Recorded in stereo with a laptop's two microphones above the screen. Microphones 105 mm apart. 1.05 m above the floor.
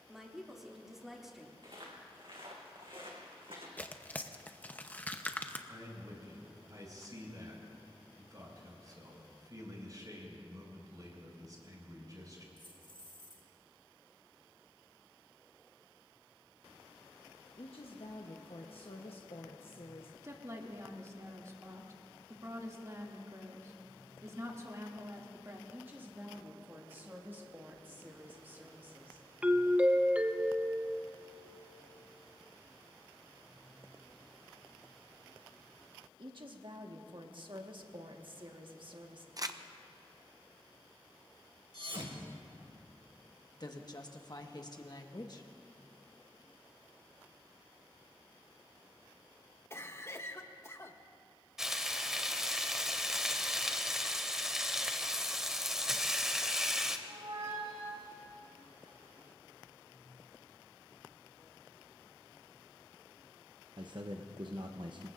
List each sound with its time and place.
0.1 s a woman speaking: 5° right (ahead or behind), 3 m
1.6 s footsteps: 55° right (ahead or behind), 4 m; by 3.7 s 65° right (ahead or behind), 3 m
3.8 s tearing paper: 15° left (ahead or behind), 0.9 m
5.7 s a man speaking: 40° right (ahead or behind), 5.5 m
12.6 s keys jangling: 50° left (ahead or behind), 1.5 m
17.6 s a woman speaking: 70° left (ahead or behind), 1.1 m
20.2 s a woman speaking: 30° right (ahead or behind), 2.5 m
25.7 s a woman speaking: 20° right (ahead or behind), 1.6 m
29.4 s a doorbell: 15° right (ahead or behind), 0.6 m
36.2 s a woman speaking: 55° right (ahead or behind), 1.6 m
39.4 s crumpling: 40° right (ahead or behind), 0.6 m
41.7 s a thud: 65° right (ahead or behind), 1.9 m
43.6 s a woman speaking: 45° left (ahead or behind), 1.4 m
49.7 s a cough: 25° left (ahead or behind), 1.3 m
51.6 s frying: 5° right (ahead or behind), 0.8 m
57.1 s a squeak: 80° right, 2.5 m
63.8 s a man speaking: 50° right (ahead or behind), 0.8 m